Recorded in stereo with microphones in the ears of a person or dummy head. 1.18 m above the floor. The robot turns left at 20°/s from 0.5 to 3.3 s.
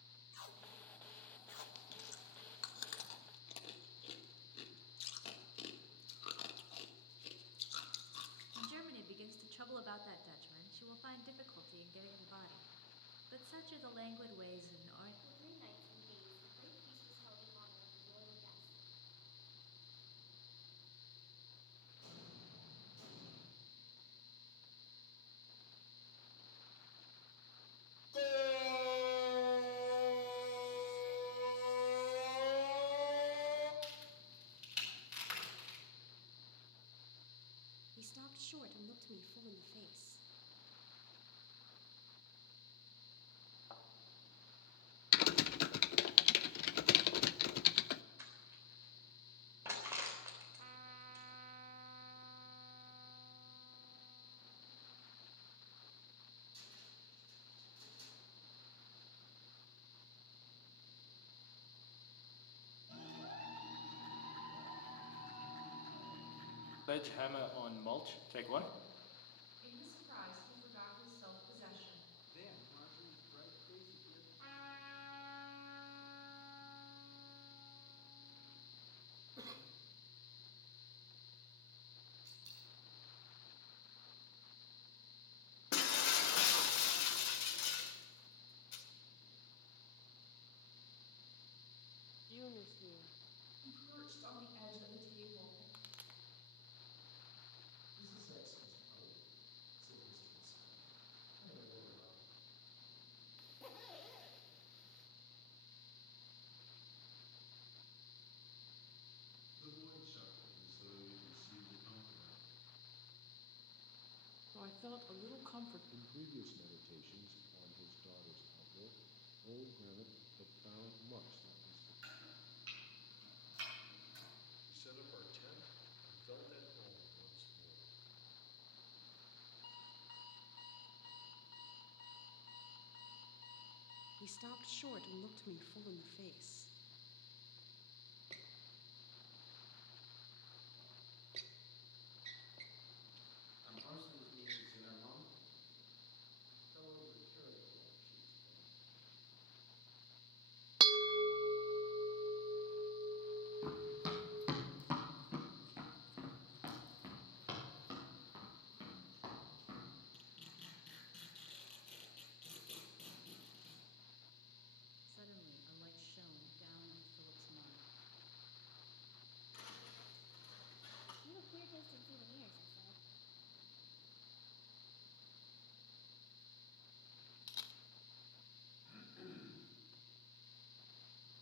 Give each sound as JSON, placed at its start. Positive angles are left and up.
{"t": 0.3, "sound": "tape being pulled", "side_deg": 75, "distance_m": 1.4}
{"t": 1.8, "sound": "chewing", "side_deg": 65, "distance_m": 1.2}
{"t": 8.6, "sound": "a woman speaking", "side_deg": -60, "distance_m": 0.9}
{"t": 15.2, "sound": "a woman speaking", "side_deg": -40, "distance_m": 2.5}
{"t": 22.0, "sound": "an explosion", "side_deg": -75, "distance_m": 4.5}
{"t": 28.1, "sound": "a shout", "side_deg": 55, "distance_m": 3.0}
{"t": 33.8, "sound": "a crack", "side_deg": -5, "distance_m": 8.0}
{"t": 38.0, "sound": "a woman speaking", "side_deg": -40, "distance_m": 0.7}
{"t": 43.7, "sound": "a thud", "side_deg": 30, "distance_m": 2.5}
{"t": 45.1, "sound": "typing on a keyboard", "side_deg": 55, "distance_m": 0.5}
{"t": 48.2, "sound": "crushing", "side_deg": -15, "distance_m": 3.5}
{"t": 50.6, "sound": "a trumpet", "side_deg": -40, "distance_m": 0.7}
{"t": 56.5, "sound": "a cupboard door", "side_deg": -35, "distance_m": 8.5}
{"t": 62.9, "sound": "a clap", "side_deg": -50, "distance_m": 8.5}
{"t": 66.9, "sound": "hammering", "side_deg": 55, "distance_m": 1.2}
{"t": 69.6, "sound": "a woman speaking", "side_deg": -50, "distance_m": 5.5}
{"t": 72.2, "sound": "a man speaking", "side_deg": 50, "distance_m": 2.0}
{"t": 74.4, "sound": "a trumpet", "side_deg": -85, "distance_m": 6.0}
{"t": 79.4, "sound": "a cough", "side_deg": -20, "distance_m": 1.4}
{"t": 82.2, "sound": "a dropped coin", "side_deg": -70, "distance_m": 4.5}
{"t": 85.7, "sound": "breaking glass", "side_deg": 65, "distance_m": 1.8}
{"t": 92.3, "sound": "a woman speaking", "side_deg": 25, "distance_m": 0.6}
{"t": 93.6, "sound": "a woman speaking", "side_deg": -40, "distance_m": 4.5}
{"t": 95.7, "sound": "a pop", "side_deg": -10, "distance_m": 1.2}
{"t": 98.0, "sound": "a man speaking", "side_deg": -75, "distance_m": 7.0}
{"t": 103.4, "sound": "a zipper", "side_deg": 5, "distance_m": 1.2}
{"t": 109.6, "sound": "a man speaking", "side_deg": -70, "distance_m": 6.0}
{"t": 114.5, "sound": "a woman speaking", "side_deg": -10, "distance_m": 1.0}
{"t": 115.9, "sound": "a man speaking", "side_deg": -35, "distance_m": 1.0}
{"t": 122.0, "sound": "chopping", "side_deg": -80, "distance_m": 6.5}
{"t": 124.7, "sound": "a man speaking", "side_deg": 60, "distance_m": 2.5}
{"t": 129.6, "sound": "an alarm clock", "side_deg": 75, "distance_m": 2.5}
{"t": 134.2, "sound": "a woman speaking", "side_deg": 65, "distance_m": 0.9}
{"t": 138.3, "sound": "a squeak", "side_deg": -40, "distance_m": 1.1}
{"t": 143.6, "sound": "a man speaking", "side_deg": -35, "distance_m": 7.5}
{"t": 146.5, "sound": "a man speaking", "side_deg": -80, "distance_m": 3.5}
{"t": 150.8, "sound": "a bell", "side_deg": -30, "distance_m": 0.6}
{"t": 153.6, "sound": "running footsteps", "side_deg": -5, "distance_m": 2.0}
{"t": 160.1, "sound": "tearing paper", "side_deg": 5, "distance_m": 8.5}
{"t": 165.1, "sound": "a woman speaking", "side_deg": -55, "distance_m": 0.9}
{"t": 169.5, "sound": "footsteps", "side_deg": 45, "distance_m": 3.0}
{"t": 171.2, "sound": "a woman speaking", "side_deg": 35, "distance_m": 0.8}
{"t": 177.5, "sound": "a camera shutter", "side_deg": 15, "distance_m": 0.5}
{"t": 178.8, "sound": "throat clearing", "side_deg": -10, "distance_m": 5.0}